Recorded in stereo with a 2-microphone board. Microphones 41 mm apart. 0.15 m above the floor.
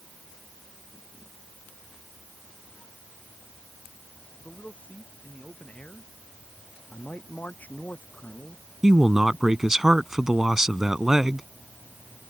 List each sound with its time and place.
4.4 s a man speaking: 30° left (ahead or behind)
6.9 s a man speaking: 45° left (ahead or behind)
8.8 s a man speaking: 10° right (ahead or behind)